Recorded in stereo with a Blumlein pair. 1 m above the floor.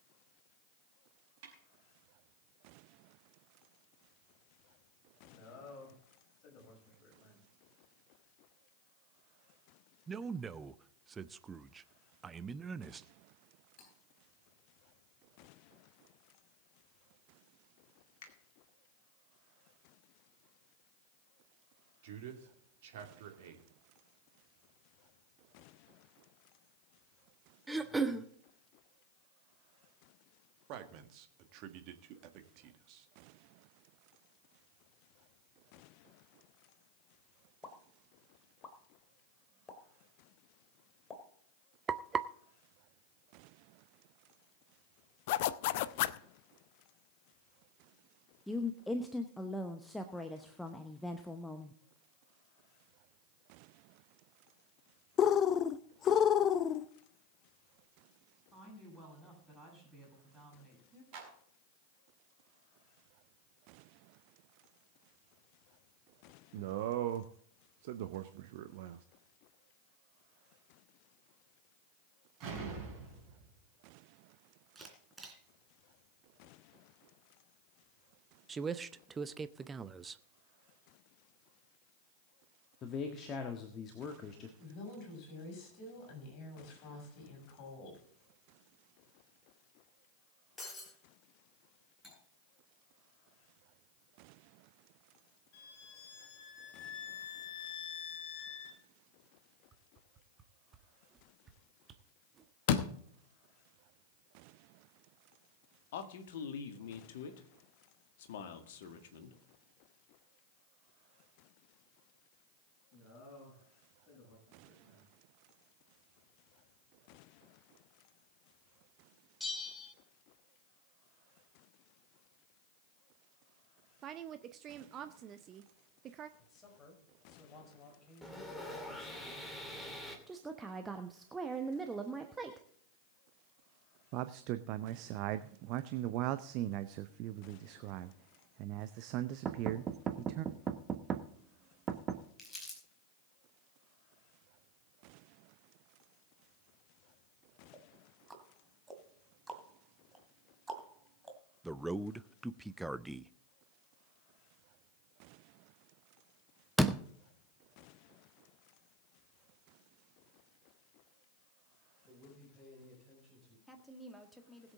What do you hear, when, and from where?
1.4 s a snare drum: 50° right, 5 m
5.3 s a man speaking: 35° left, 7 m
10.1 s a man speaking: 20° right, 0.6 m
13.8 s cutlery clinking: 40° left, 7 m
18.2 s a finger snap: 50° left, 2.5 m
22.0 s a man speaking: 55° right, 2.5 m
27.7 s throat clearing: 10° right, 0.9 m
30.7 s a man speaking: 40° right, 1.6 m
37.6 s a pop: 20° left, 2.5 m
41.9 s frying: 20° right, 0.6 m
45.3 s a zipper: 50° left, 0.5 m
48.5 s a woman speaking: 5° left, 0.9 m
55.2 s a bird: 25° left, 0.6 m
58.5 s a woman speaking: 10° right, 8 m
61.1 s a clap: 40° right, 5.5 m
66.5 s a man speaking: 50° right, 0.7 m
72.4 s an explosion: 35° right, 5 m
74.8 s a camera shutter: 15° right, 3 m
78.5 s a man speaking: 20° right, 0.6 m
82.8 s a man speaking: 30° left, 1.5 m
84.6 s a woman speaking: 40° left, 6.5 m
90.6 s breaking glass: 15° left, 5 m
92.0 s cutlery clinking: straight ahead, 7 m
95.5 s a violin: 40° left, 4.5 m
99.7 s a whoosh: 25° right, 1.1 m
102.7 s a door slam: 50° left, 1.0 m
105.9 s a man speaking: 55° left, 1.9 m
112.9 s a man speaking: 30° left, 8.5 m
119.4 s a bell: 5° left, 2.5 m
124.0 s a woman speaking: 30° right, 0.6 m
126.4 s a man speaking: 20° left, 5.5 m
128.2 s sawing: 5° left, 2.5 m
130.3 s a woman speaking: 15° right, 1.1 m
134.1 s a man speaking: 40° right, 0.6 m
139.4 s knocking: 25° right, 1.1 m
142.4 s crumpling: 10° left, 4.5 m
147.7 s ticking: 10° right, 2.0 m
151.6 s a man speaking: 5° right, 0.5 m
156.8 s a door slam: straight ahead, 0.8 m
162.1 s a man speaking: 5° right, 6 m
163.7 s a woman speaking: straight ahead, 1.9 m